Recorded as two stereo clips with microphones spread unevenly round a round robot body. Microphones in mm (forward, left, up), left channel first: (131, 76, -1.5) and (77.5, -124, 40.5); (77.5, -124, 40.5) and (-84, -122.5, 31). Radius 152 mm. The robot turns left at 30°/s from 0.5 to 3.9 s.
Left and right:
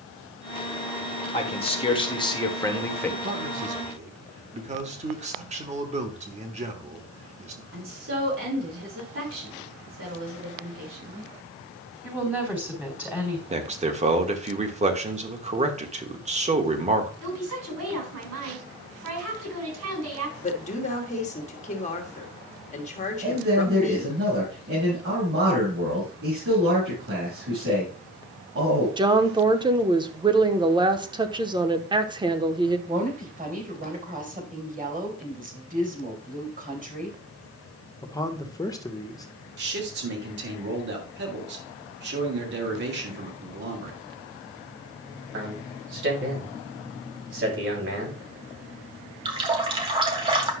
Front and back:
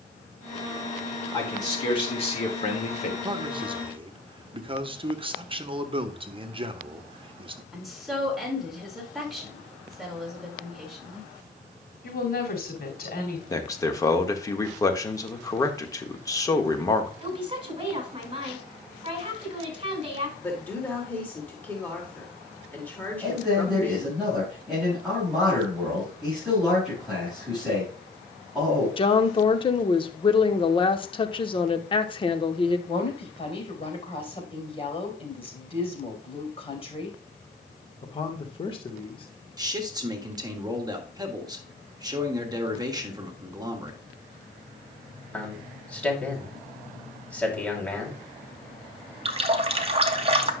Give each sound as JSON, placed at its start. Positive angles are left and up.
{"t": 1.3, "sound": "a man speaking", "azimuth_deg": 65, "distance_m": 1.3}
{"t": 3.2, "sound": "a man speaking", "azimuth_deg": -140, "distance_m": 0.9}
{"t": 7.7, "sound": "a woman speaking", "azimuth_deg": -90, "distance_m": 4.5}
{"t": 12.0, "sound": "a woman speaking", "azimuth_deg": -20, "distance_m": 4.0}
{"t": 13.5, "sound": "a man speaking", "azimuth_deg": -55, "distance_m": 1.2}
{"t": 17.2, "sound": "a woman speaking", "azimuth_deg": -125, "distance_m": 4.0}
{"t": 20.4, "sound": "a woman speaking", "azimuth_deg": 80, "distance_m": 1.5}
{"t": 23.2, "sound": "a man speaking", "azimuth_deg": -95, "distance_m": 6.0}
{"t": 29.0, "sound": "a woman speaking", "azimuth_deg": -35, "distance_m": 0.8}
{"t": 32.9, "sound": "a woman speaking", "azimuth_deg": -55, "distance_m": 3.5}
{"t": 38.0, "sound": "a man speaking", "azimuth_deg": 35, "distance_m": 1.0}
{"t": 39.6, "sound": "a man speaking", "azimuth_deg": -130, "distance_m": 1.5}
{"t": 45.3, "sound": "a man speaking", "azimuth_deg": -85, "distance_m": 3.0}
{"t": 49.2, "sound": "a running tap", "azimuth_deg": -175, "distance_m": 0.8}